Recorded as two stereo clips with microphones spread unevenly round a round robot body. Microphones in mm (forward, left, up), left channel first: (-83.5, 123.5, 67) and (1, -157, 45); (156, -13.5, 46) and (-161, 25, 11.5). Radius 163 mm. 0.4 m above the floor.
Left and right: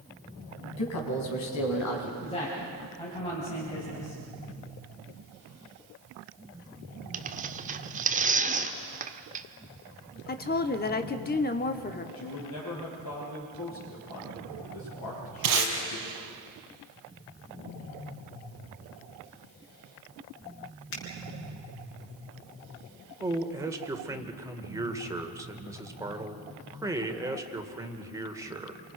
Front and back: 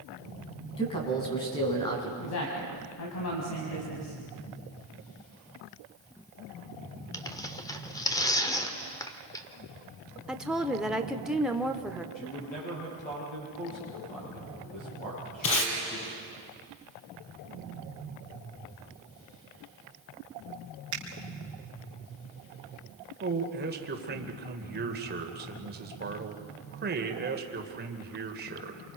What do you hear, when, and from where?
0.8 s a man speaking: 70° left, 4.5 m
2.2 s a woman speaking: 35° left, 3 m
7.1 s tearing paper: 85° right, 1.2 m
10.3 s a woman speaking: 100° left, 1.0 m
12.2 s a man speaking: 55° left, 8 m
15.4 s tape being pulled: 60° right, 3.5 m
20.9 s a finger snap: 135° left, 4 m
23.2 s a man speaking: 145° right, 2 m